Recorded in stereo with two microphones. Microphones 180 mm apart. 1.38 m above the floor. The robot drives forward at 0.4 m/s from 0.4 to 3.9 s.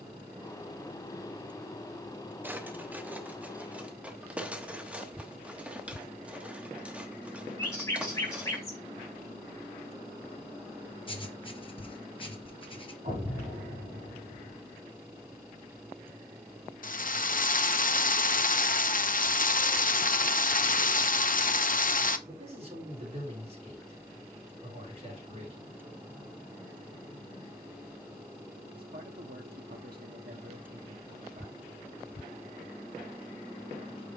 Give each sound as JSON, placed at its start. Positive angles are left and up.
{"t": 2.4, "sound": "a drawer", "side_deg": -10, "distance_m": 0.7}
{"t": 7.6, "sound": "a bird", "side_deg": 15, "distance_m": 2.5}
{"t": 11.1, "sound": "writing", "side_deg": 30, "distance_m": 1.2}
{"t": 13.0, "sound": "an explosion", "side_deg": -55, "distance_m": 3.5}
{"t": 16.8, "sound": "a drill", "side_deg": 55, "distance_m": 0.5}
{"t": 22.3, "sound": "a man speaking", "side_deg": -45, "distance_m": 4.0}
{"t": 28.8, "sound": "a man speaking", "side_deg": -70, "distance_m": 0.9}